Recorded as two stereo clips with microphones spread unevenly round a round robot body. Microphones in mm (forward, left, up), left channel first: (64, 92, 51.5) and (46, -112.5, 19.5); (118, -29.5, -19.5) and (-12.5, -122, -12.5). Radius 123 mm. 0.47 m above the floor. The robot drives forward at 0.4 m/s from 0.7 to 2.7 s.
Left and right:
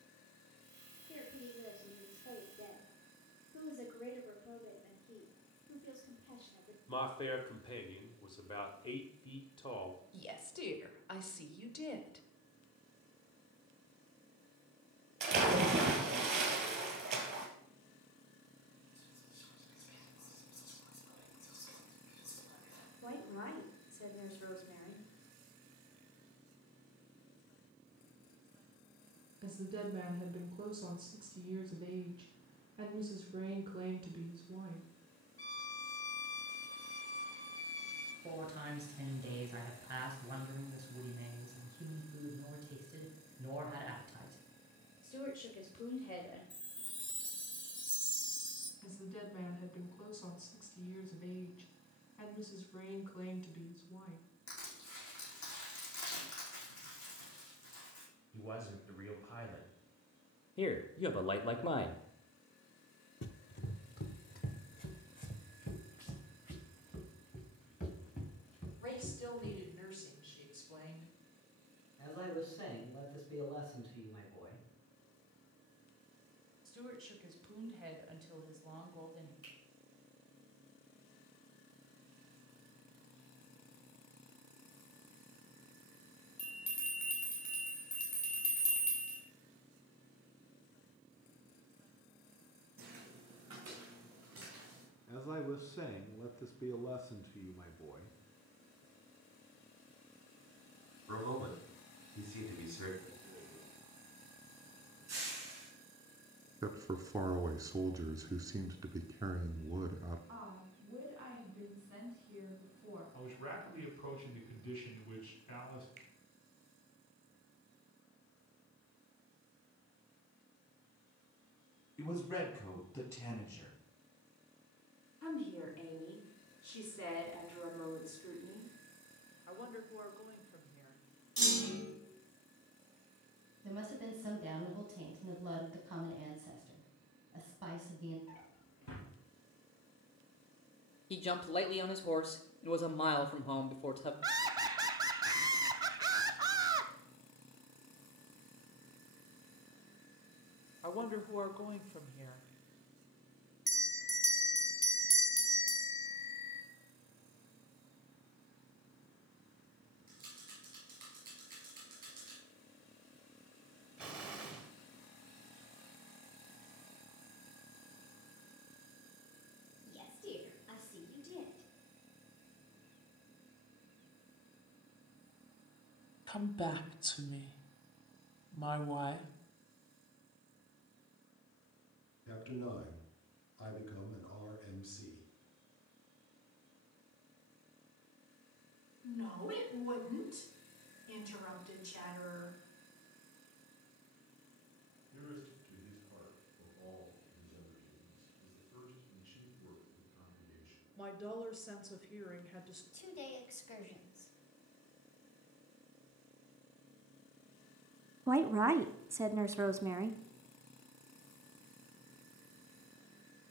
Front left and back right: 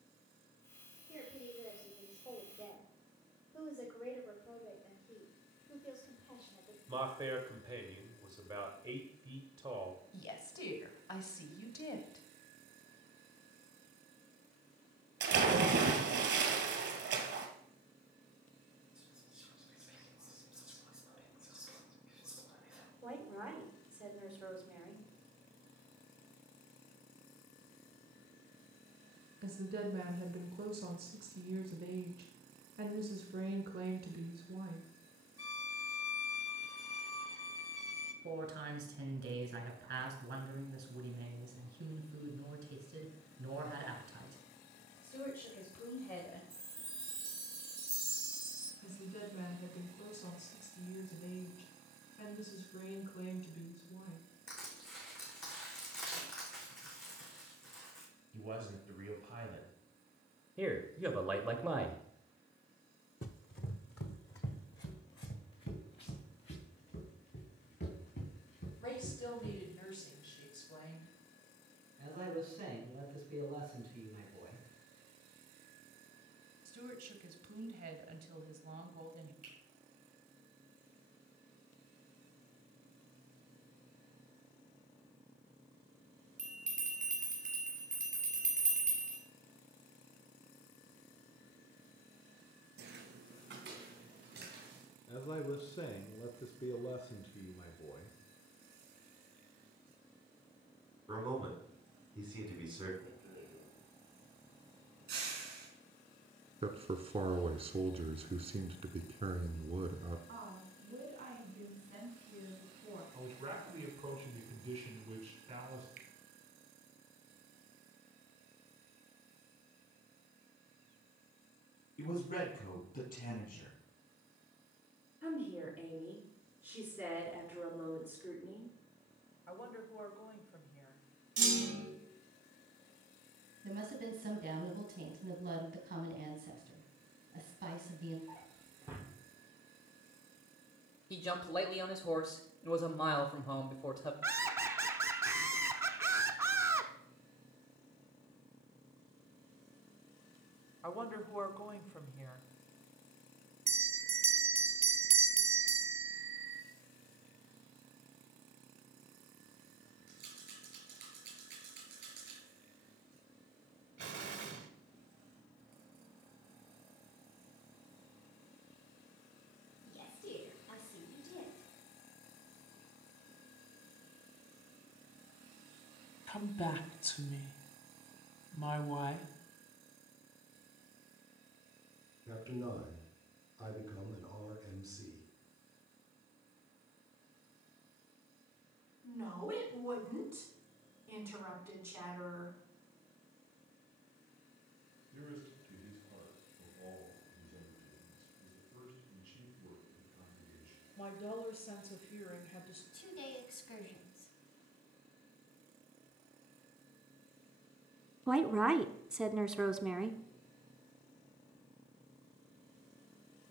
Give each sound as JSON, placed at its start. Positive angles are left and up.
{"t": 1.1, "sound": "a woman speaking", "azimuth_deg": 60, "distance_m": 1.9}
{"t": 6.9, "sound": "a man speaking", "azimuth_deg": 150, "distance_m": 1.0}
{"t": 10.1, "sound": "a woman speaking", "azimuth_deg": 40, "distance_m": 1.8}
{"t": 15.2, "sound": "a splash", "azimuth_deg": -155, "distance_m": 1.9}
{"t": 18.9, "sound": "whispering", "azimuth_deg": 90, "distance_m": 4.5}
{"t": 23.0, "sound": "a woman speaking", "azimuth_deg": 95, "distance_m": 2.5}
{"t": 29.4, "sound": "a woman speaking", "azimuth_deg": -155, "distance_m": 1.4}
{"t": 35.4, "sound": "a violin", "azimuth_deg": 15, "distance_m": 1.1}
{"t": 38.2, "sound": "a man speaking", "azimuth_deg": -165, "distance_m": 3.0}
{"t": 45.0, "sound": "a woman speaking", "azimuth_deg": 40, "distance_m": 1.5}
{"t": 46.5, "sound": "a chime", "azimuth_deg": 150, "distance_m": 1.2}
{"t": 48.8, "sound": "a woman speaking", "azimuth_deg": 30, "distance_m": 5.5}
{"t": 54.5, "sound": "crushing", "azimuth_deg": 85, "distance_m": 4.0}
{"t": 58.3, "sound": "a man speaking", "azimuth_deg": 165, "distance_m": 2.0}
{"t": 60.6, "sound": "a man speaking", "azimuth_deg": 130, "distance_m": 0.7}
{"t": 63.2, "sound": "running footsteps", "azimuth_deg": 75, "distance_m": 0.7}
{"t": 68.8, "sound": "a woman speaking", "azimuth_deg": 55, "distance_m": 6.5}
{"t": 72.0, "sound": "a man speaking", "azimuth_deg": 160, "distance_m": 4.5}
{"t": 76.7, "sound": "a woman speaking", "azimuth_deg": 175, "distance_m": 2.0}
{"t": 79.4, "sound": "a finger snap", "azimuth_deg": 155, "distance_m": 4.0}
{"t": 86.4, "sound": "a bell", "azimuth_deg": 150, "distance_m": 3.5}
{"t": 92.8, "sound": "footsteps", "azimuth_deg": -150, "distance_m": 1.8}
{"t": 95.1, "sound": "a man speaking", "azimuth_deg": 5, "distance_m": 1.2}
{"t": 101.1, "sound": "a man speaking", "azimuth_deg": 125, "distance_m": 3.0}
{"t": 103.0, "sound": "a rattle", "azimuth_deg": -170, "distance_m": 4.0}
{"t": 106.6, "sound": "a man speaking", "azimuth_deg": -135, "distance_m": 1.0}
{"t": 110.3, "sound": "a woman speaking", "azimuth_deg": 180, "distance_m": 5.0}
{"t": 113.1, "sound": "a man speaking", "azimuth_deg": 140, "distance_m": 4.0}
{"t": 116.0, "sound": "a finger snap", "azimuth_deg": -150, "distance_m": 1.7}
{"t": 122.0, "sound": "a man speaking", "azimuth_deg": 15, "distance_m": 4.5}
{"t": 125.2, "sound": "a woman speaking", "azimuth_deg": 100, "distance_m": 4.5}
{"t": 129.5, "sound": "a woman speaking", "azimuth_deg": 65, "distance_m": 1.8}
{"t": 131.4, "sound": "a clunk", "azimuth_deg": 160, "distance_m": 2.5}
{"t": 133.6, "sound": "a woman speaking", "azimuth_deg": -175, "distance_m": 2.5}
{"t": 138.3, "sound": "a drawer", "azimuth_deg": 105, "distance_m": 3.5}
{"t": 141.1, "sound": "a man speaking", "azimuth_deg": 45, "distance_m": 0.7}
{"t": 144.2, "sound": "laughter", "azimuth_deg": -85, "distance_m": 0.7}
{"t": 150.8, "sound": "a woman speaking", "azimuth_deg": 55, "distance_m": 0.8}
{"t": 153.7, "sound": "a bell", "azimuth_deg": 160, "distance_m": 1.1}
{"t": 160.1, "sound": "a rattle", "azimuth_deg": -165, "distance_m": 4.0}
{"t": 164.0, "sound": "an explosion", "azimuth_deg": 180, "distance_m": 0.8}
{"t": 169.8, "sound": "a woman speaking", "azimuth_deg": 20, "distance_m": 6.5}
{"t": 176.3, "sound": "a woman speaking", "azimuth_deg": 15, "distance_m": 1.0}
{"t": 182.3, "sound": "a man speaking", "azimuth_deg": 115, "distance_m": 3.0}
{"t": 189.0, "sound": "a woman speaking", "azimuth_deg": 105, "distance_m": 3.5}
{"t": 195.1, "sound": "a man speaking", "azimuth_deg": 160, "distance_m": 6.0}
{"t": 201.0, "sound": "a woman speaking", "azimuth_deg": 5, "distance_m": 1.7}
{"t": 202.9, "sound": "a woman speaking", "azimuth_deg": 30, "distance_m": 2.0}
{"t": 208.3, "sound": "a woman speaking", "azimuth_deg": -60, "distance_m": 0.7}